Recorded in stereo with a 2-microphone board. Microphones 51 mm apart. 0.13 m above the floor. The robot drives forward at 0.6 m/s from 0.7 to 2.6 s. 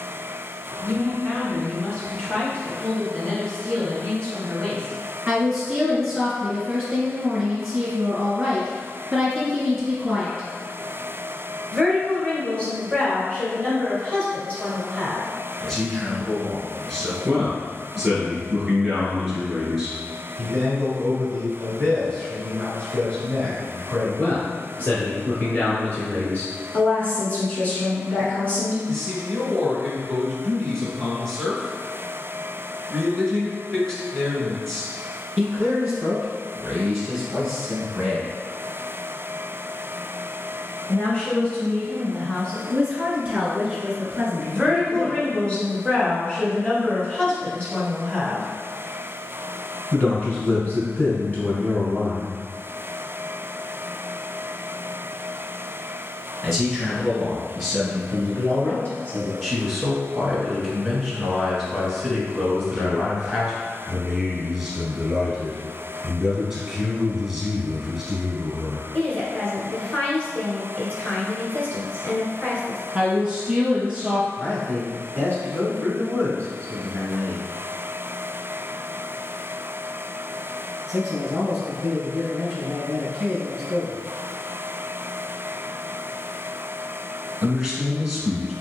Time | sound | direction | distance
0.8 | a woman speaking | 25° left (ahead or behind) | 1.8 m
5.3 | a woman speaking | 5° right (ahead or behind) | 2.0 m
11.7 | a woman speaking | 20° left (ahead or behind) | 1.4 m
15.6 | a man speaking | 10° left (ahead or behind) | 1.2 m
17.2 | a man speaking | 10° right (ahead or behind) | 1.7 m
20.4 | a man speaking | 15° left (ahead or behind) | 1.3 m
24.2 | a man speaking | 35° left (ahead or behind) | 1.2 m
26.7 | a woman speaking | 30° left (ahead or behind) | 1.5 m
28.9 | a man speaking | 10° left (ahead or behind) | 1.0 m
35.4 | a man speaking | 10° right (ahead or behind) | 1.7 m
40.9 | a woman speaking | 25° left (ahead or behind) | 1.2 m
42.7 | a woman speaking | 20° right (ahead or behind) | 1.4 m
44.5 | a woman speaking | 20° left (ahead or behind) | 1.3 m
49.9 | a man speaking | 25° left (ahead or behind) | 1.6 m
56.4 | a man speaking | 5° right (ahead or behind) | 1.7 m
58.1 | a man speaking | 35° left (ahead or behind) | 1.5 m
59.4 | a man speaking | centre (ahead or behind) | 1.4 m
62.6 | a man speaking | 5° right (ahead or behind) | 1.4 m
68.9 | a woman speaking | 30° left (ahead or behind) | 1.2 m
73.0 | a woman speaking | 15° right (ahead or behind) | 1.8 m
74.4 | a man speaking | 35° left (ahead or behind) | 1.2 m
80.9 | a man speaking | centre (ahead or behind) | 1.7 m
87.4 | a man speaking | 15° right (ahead or behind) | 1.1 m